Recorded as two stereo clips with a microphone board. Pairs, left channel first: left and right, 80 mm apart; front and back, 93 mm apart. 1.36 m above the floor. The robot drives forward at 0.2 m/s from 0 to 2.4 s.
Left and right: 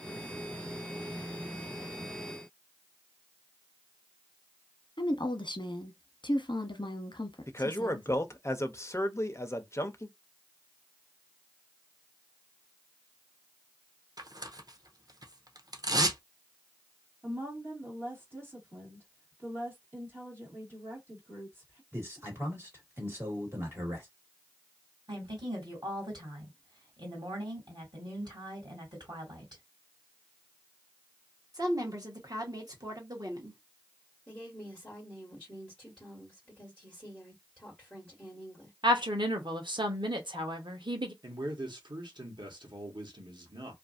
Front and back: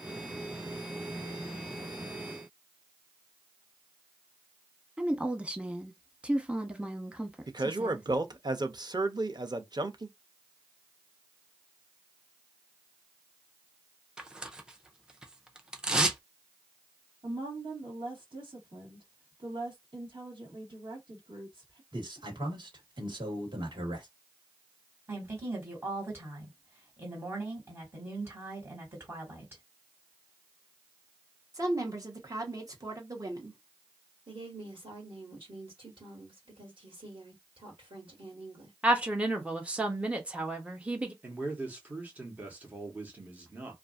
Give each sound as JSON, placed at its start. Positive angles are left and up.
{"t": 5.0, "sound": "a woman speaking", "azimuth_deg": 100, "distance_m": 0.7}
{"t": 7.5, "sound": "a man speaking", "azimuth_deg": 145, "distance_m": 0.5}
{"t": 14.2, "sound": "tearing paper", "azimuth_deg": -100, "distance_m": 0.5}
{"t": 17.2, "sound": "a woman speaking", "azimuth_deg": -150, "distance_m": 1.7}
{"t": 21.9, "sound": "a man speaking", "azimuth_deg": -145, "distance_m": 1.6}
{"t": 25.1, "sound": "a woman speaking", "azimuth_deg": -115, "distance_m": 2.0}
{"t": 31.5, "sound": "a woman speaking", "azimuth_deg": -130, "distance_m": 1.0}
{"t": 34.3, "sound": "a woman speaking", "azimuth_deg": 180, "distance_m": 1.4}
{"t": 38.8, "sound": "a woman speaking", "azimuth_deg": -105, "distance_m": 0.8}
{"t": 41.2, "sound": "a man speaking", "azimuth_deg": -110, "distance_m": 1.1}